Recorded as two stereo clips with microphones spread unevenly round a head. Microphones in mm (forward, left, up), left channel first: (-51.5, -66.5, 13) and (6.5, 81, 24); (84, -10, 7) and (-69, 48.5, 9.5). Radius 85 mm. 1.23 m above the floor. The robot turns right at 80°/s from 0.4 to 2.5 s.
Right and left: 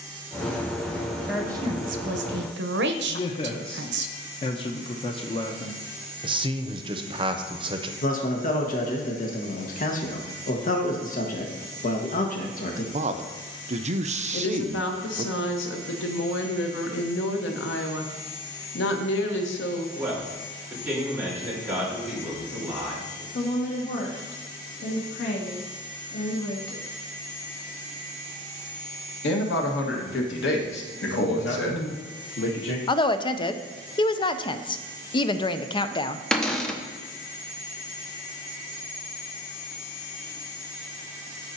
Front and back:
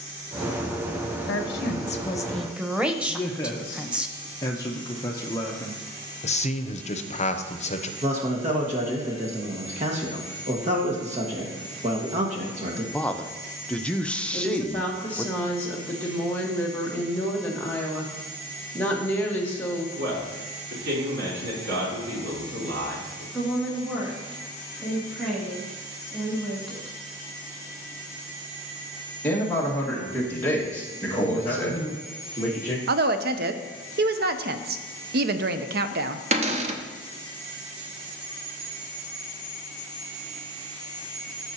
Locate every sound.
1.3 s a woman speaking: 25° right, 0.9 m; by 4.1 s 75° left, 0.9 m
3.1 s a man speaking: 85° right, 0.7 m
6.2 s a man speaking: 15° left, 0.6 m
8.0 s a man speaking: 145° right, 1.5 m
12.9 s a man speaking: 60° left, 0.5 m
14.3 s a woman speaking: 100° right, 1.2 m
19.9 s a man speaking: 150° left, 4 m
23.3 s a woman speaking: 110° right, 1.8 m
29.2 s a man speaking: 100° right, 1.7 m
31.1 s a man speaking: 90° right, 1.2 m
32.9 s a woman speaking: 170° right, 0.5 m
36.3 s a cupboard door: 160° left, 0.7 m